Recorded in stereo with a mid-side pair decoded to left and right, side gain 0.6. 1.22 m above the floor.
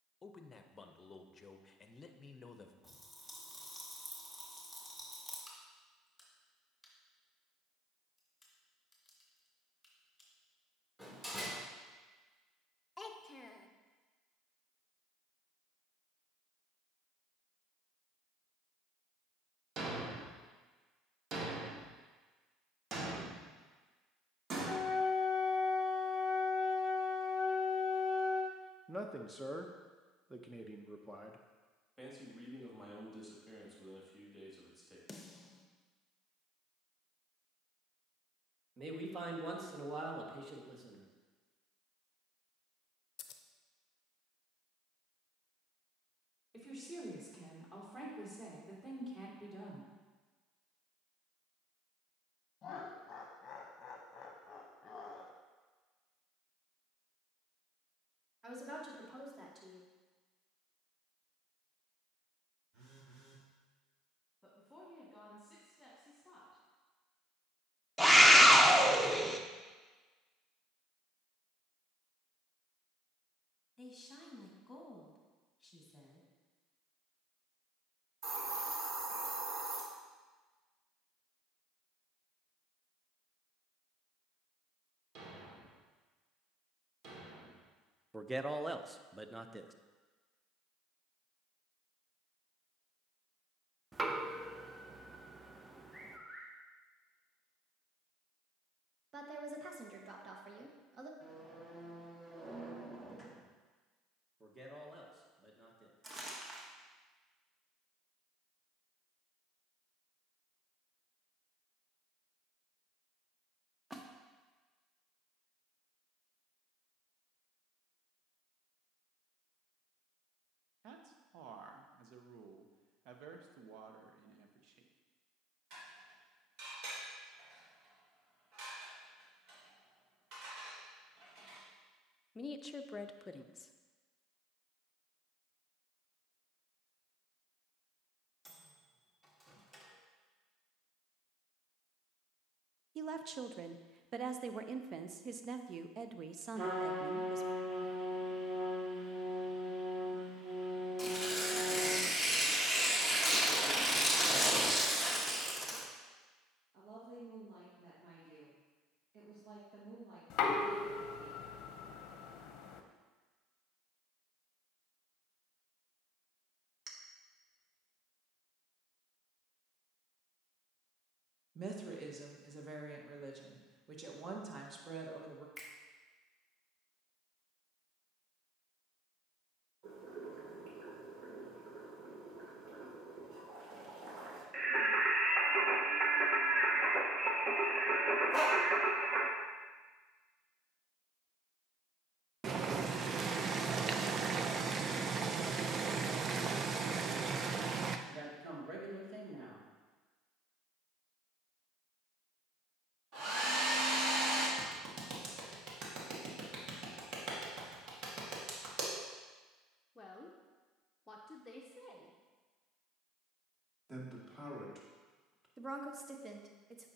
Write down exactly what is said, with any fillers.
Open that bundle, old Joe, and let me know the... Enter. Nothing, sir, the Canadian replied. Fancy reading of my own disappearance within a few days of its take. May we find once in a while a patient listener. If you're serious, Ken, I'll frankly say the thing can't be done. I was about to propose that to you. But before he had gone six steps, he stopped. They shine like gold, she said. Forget all else, but not this. But there was a passenger dropped off for you. A look. Forget all else, but not this. Cats are, as a rule, averse to water in every shape. Miniature bread puddings. He left children, but as they were infants, his nephew, Edwy, son of Edmund, was born. Mithraism is a variant religion, which at one time spread over the... What did they say? Then the parrot. The Bronco stiffened. Its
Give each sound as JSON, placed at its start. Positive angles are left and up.
{"t": 0.2, "sound": "a man speaking", "azimuth_deg": 30, "distance_m": 0.8}
{"t": 2.8, "sound": "a pop", "azimuth_deg": -10, "distance_m": 1.8}
{"t": 5.5, "sound": "a crack", "azimuth_deg": 5, "distance_m": 2.5}
{"t": 11.0, "sound": "a door slam", "azimuth_deg": -15, "distance_m": 2.5}
{"t": 13.0, "sound": "a child speaking", "azimuth_deg": 20, "distance_m": 0.8}
{"t": 19.8, "sound": "a thud", "azimuth_deg": -45, "distance_m": 1.5}
{"t": 24.6, "sound": "a flute", "azimuth_deg": -5, "distance_m": 2.0}
{"t": 28.9, "sound": "a man speaking", "azimuth_deg": -5, "distance_m": 0.6}
{"t": 32.0, "sound": "a man speaking", "azimuth_deg": 0, "distance_m": 2.0}
{"t": 35.1, "sound": "a snare drum", "azimuth_deg": 20, "distance_m": 0.9}
{"t": 38.8, "sound": "a man speaking", "azimuth_deg": -40, "distance_m": 1.4}
{"t": 43.2, "sound": "scissors", "azimuth_deg": 60, "distance_m": 0.5}
{"t": 46.5, "sound": "a woman speaking", "azimuth_deg": -20, "distance_m": 3.5}
{"t": 52.6, "sound": "laughter", "azimuth_deg": 45, "distance_m": 0.9}
{"t": 58.4, "sound": "a woman speaking", "azimuth_deg": -25, "distance_m": 2.5}
{"t": 62.7, "sound": "a phone buzzing", "azimuth_deg": -60, "distance_m": 3.0}
{"t": 64.4, "sound": "a woman speaking", "azimuth_deg": 10, "distance_m": 2.0}
{"t": 68.0, "sound": "a scream", "azimuth_deg": 0, "distance_m": 1.0}
{"t": 73.8, "sound": "a woman speaking", "azimuth_deg": 15, "distance_m": 1.6}
{"t": 78.2, "sound": "a hiss", "azimuth_deg": -55, "distance_m": 1.9}
{"t": 85.2, "sound": "a thud", "azimuth_deg": -65, "distance_m": 1.8}
{"t": 88.1, "sound": "a man speaking", "azimuth_deg": -10, "distance_m": 0.5}
{"t": 93.9, "sound": "knocking", "azimuth_deg": -15, "distance_m": 0.6}
{"t": 95.9, "sound": "a bird", "azimuth_deg": 0, "distance_m": 2.5}
{"t": 99.1, "sound": "a woman speaking", "azimuth_deg": -40, "distance_m": 1.3}
{"t": 101.2, "sound": "a squeak", "azimuth_deg": -15, "distance_m": 1.3}
{"t": 104.4, "sound": "a man speaking", "azimuth_deg": -20, "distance_m": 1.3}
{"t": 106.0, "sound": "crumpling", "azimuth_deg": -30, "distance_m": 1.7}
{"t": 113.9, "sound": "a splash", "azimuth_deg": -15, "distance_m": 1.0}
{"t": 120.8, "sound": "a man speaking", "azimuth_deg": -70, "distance_m": 0.9}
{"t": 125.7, "sound": "dishes clattering", "azimuth_deg": -70, "distance_m": 3.0}
{"t": 132.3, "sound": "a woman speaking", "azimuth_deg": 25, "distance_m": 0.6}
{"t": 138.4, "sound": "a microwave", "azimuth_deg": -10, "distance_m": 1.6}
{"t": 142.9, "sound": "a woman speaking", "azimuth_deg": -45, "distance_m": 0.6}
{"t": 146.6, "sound": "a trumpet", "azimuth_deg": -45, "distance_m": 1.8}
{"t": 151.0, "sound": "tearing paper", "azimuth_deg": -10, "distance_m": 1.3}
{"t": 156.7, "sound": "a woman speaking", "azimuth_deg": -65, "distance_m": 1.7}
{"t": 160.3, "sound": "knocking", "azimuth_deg": 70, "distance_m": 0.6}
{"t": 166.9, "sound": "a clink", "azimuth_deg": -25, "distance_m": 1.1}
{"t": 171.6, "sound": "a woman speaking", "azimuth_deg": -35, "distance_m": 1.3}
{"t": 175.6, "sound": "a finger snap", "azimuth_deg": -10, "distance_m": 1.4}
{"t": 179.8, "sound": "boiling", "azimuth_deg": -65, "distance_m": 2.5}
{"t": 184.5, "sound": "singing", "azimuth_deg": -30, "distance_m": 1.1}
{"t": 188.3, "sound": "a dog barking", "azimuth_deg": -10, "distance_m": 2.5}
{"t": 192.4, "sound": "boiling", "azimuth_deg": -35, "distance_m": 0.6}
{"t": 198.1, "sound": "a woman speaking", "azimuth_deg": -65, "distance_m": 2.0}
{"t": 203.1, "sound": "a hair dryer", "azimuth_deg": -65, "distance_m": 2.5}
{"t": 204.6, "sound": "a clap", "azimuth_deg": -60, "distance_m": 1.7}
{"t": 209.9, "sound": "a woman speaking", "azimuth_deg": 15, "distance_m": 0.7}
{"t": 213.9, "sound": "a man speaking", "azimuth_deg": -25, "distance_m": 2.5}
{"t": 215.6, "sound": "a woman speaking", "azimuth_deg": -30, "distance_m": 1.2}